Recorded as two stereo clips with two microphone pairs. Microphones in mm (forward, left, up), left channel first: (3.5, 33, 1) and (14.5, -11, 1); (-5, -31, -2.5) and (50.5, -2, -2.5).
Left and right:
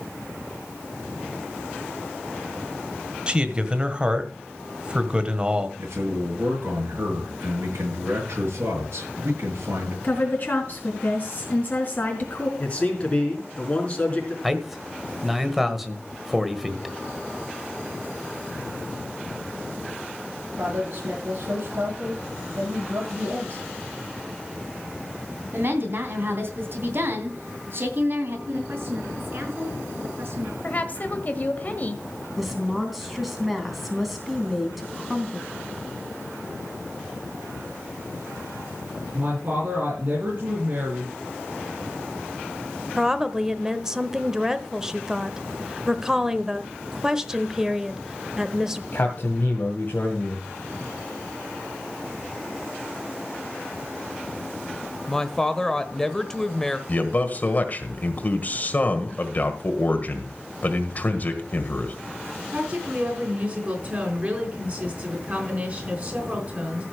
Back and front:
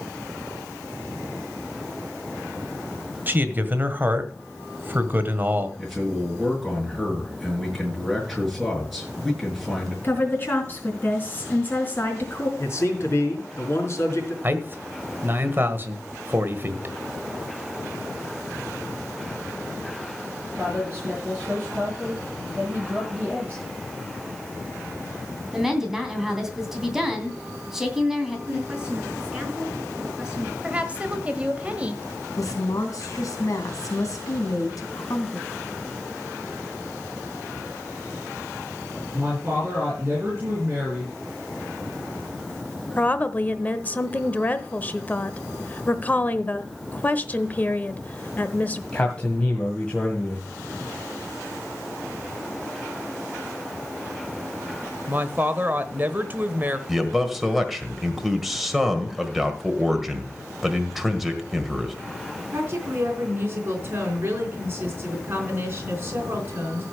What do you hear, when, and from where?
3.3 s a man speaking: 15° right, 1.4 m
5.8 s a man speaking: 60° right, 5.5 m
10.0 s a woman speaking: 150° left, 4 m
12.6 s a man speaking: 165° left, 4.5 m
14.4 s a man speaking: 10° left, 1.4 m
20.6 s a woman speaking: 30° right, 8.5 m
25.4 s a woman speaking: 55° right, 2.5 m
28.5 s a woman speaking: 45° right, 4.5 m
30.6 s a woman speaking: 85° left, 1.7 m
32.4 s a woman speaking: 165° right, 3 m
39.1 s a woman speaking: 25° right, 6.5 m
43.0 s a woman speaking: 135° right, 0.9 m
48.9 s a man speaking: 140° left, 2.0 m
55.1 s a woman speaking: 35° left, 1.1 m
56.9 s a man speaking: 110° left, 1.6 m
62.5 s a woman speaking: 25° right, 4 m